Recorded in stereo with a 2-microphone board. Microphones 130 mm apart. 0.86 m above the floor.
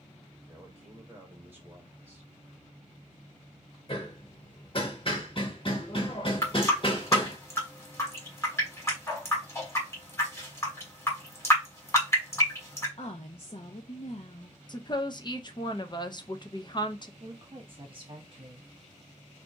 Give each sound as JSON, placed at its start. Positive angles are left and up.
{"t": 0.5, "sound": "a man speaking", "side_deg": -15, "distance_m": 1.8}
{"t": 3.9, "sound": "hammering", "side_deg": 40, "distance_m": 1.1}
{"t": 6.4, "sound": "a running tap", "side_deg": 20, "distance_m": 1.4}
{"t": 13.0, "sound": "a woman speaking", "side_deg": 50, "distance_m": 0.6}
{"t": 14.7, "sound": "a woman speaking", "side_deg": 35, "distance_m": 0.5}
{"t": 17.2, "sound": "a woman speaking", "side_deg": -40, "distance_m": 1.2}